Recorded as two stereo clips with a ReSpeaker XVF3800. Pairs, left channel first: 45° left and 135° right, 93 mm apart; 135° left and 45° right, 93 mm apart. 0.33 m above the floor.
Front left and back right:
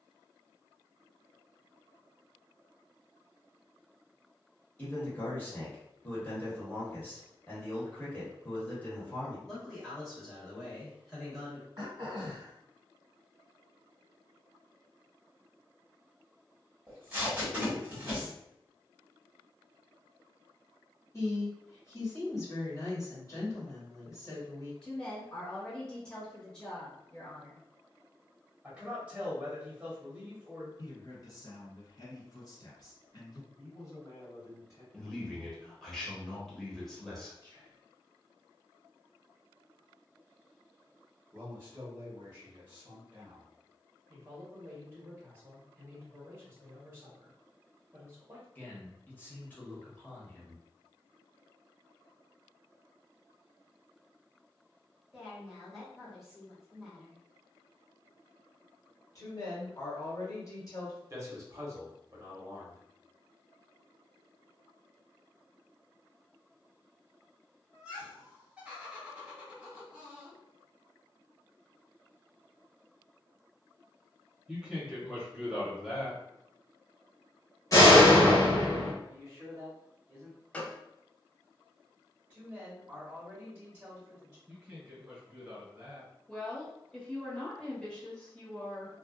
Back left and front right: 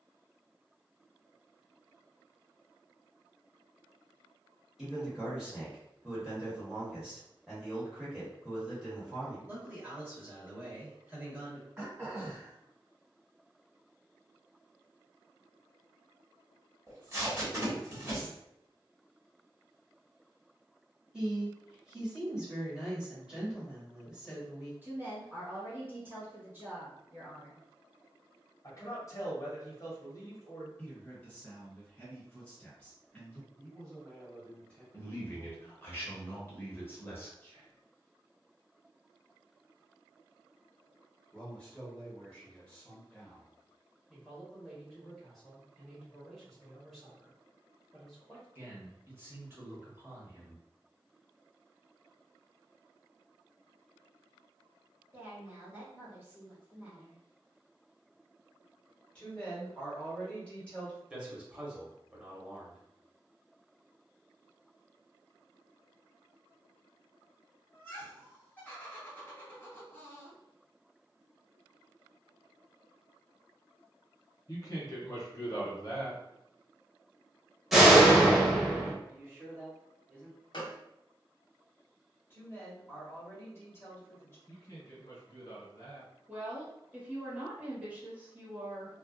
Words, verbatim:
Even the garter snake, who had been there the longest, and the old cricket, who had lived in the farm. Luckily, Alice was out of the way, having gone to... He... he seems very nice and gentlemanly, said Louis. Two men are already detailed for the job, Your Honor. I cannot tell whether he felt relieved or... Peter heard the sound of heavy footsteps, and he was a man of integrity. In leaving it, I shall not leave its lesson. Roma still lay where she had sunk down. He followed the lady to her castle and ate voraciously of her supper. But it was quite... Again, it seemed to look upon him. There now, let mother see what's the matter. Two men are already detailed. Bessie was puzzled, but not alarmed. You can't get much good out of that. Are you sure that isn't? Two men are already detailed for the... You can't get much good out of that. Well, if you are not ambitious, you are...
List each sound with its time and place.
4.8 s a man speaking: 30° left, 1.4 m
9.5 s a man speaking: 35° right, 1.6 m
11.8 s throat clearing: 105° right, 1.5 m
16.9 s tape being pulled: 75° right, 1.6 m
21.1 s a woman speaking: 30° left, 1.4 m
24.8 s a woman speaking: 25° right, 0.9 m
28.6 s a man speaking: 160° left, 1.5 m
30.8 s a man speaking: 70° left, 1.7 m
33.6 s a man speaking: 65° left, 1.7 m
34.9 s a man speaking: 125° left, 1.0 m
37.4 s whispering: 80° left, 1.5 m
41.3 s a man speaking: 160° right, 0.9 m
44.1 s a man speaking: 140° right, 1.3 m
48.5 s a man speaking: 5° right, 1.0 m
55.1 s a woman speaking: 50° right, 1.2 m
59.1 s a woman speaking: 65° left, 1.3 m
61.1 s a man speaking: 115° right, 1.0 m
67.7 s laughter: 160° left, 1.2 m
74.5 s a man speaking: 145° left, 1.2 m
77.7 s a door slam: 40° left, 0.8 m
79.0 s a man speaking: 95° right, 1.1 m
80.5 s a gunshot: 120° left, 0.5 m
82.3 s a woman speaking: 170° left, 1.3 m
84.5 s a man speaking: 150° left, 1.5 m
86.3 s a woman speaking: 15° right, 0.9 m